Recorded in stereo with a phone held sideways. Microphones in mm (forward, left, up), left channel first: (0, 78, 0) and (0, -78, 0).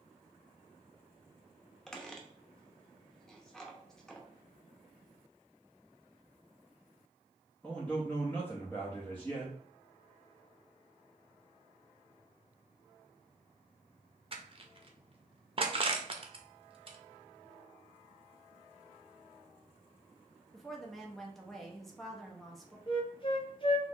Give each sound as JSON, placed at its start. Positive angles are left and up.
{"t": 1.9, "sound": "a squeak", "side_deg": 5, "distance_m": 0.7}
{"t": 7.6, "sound": "a man speaking", "side_deg": 10, "distance_m": 0.8}
{"t": 14.3, "sound": "crushing", "side_deg": -40, "distance_m": 0.6}
{"t": 20.5, "sound": "a woman speaking", "side_deg": 0, "distance_m": 0.8}
{"t": 22.9, "sound": "a flute", "side_deg": 35, "distance_m": 0.6}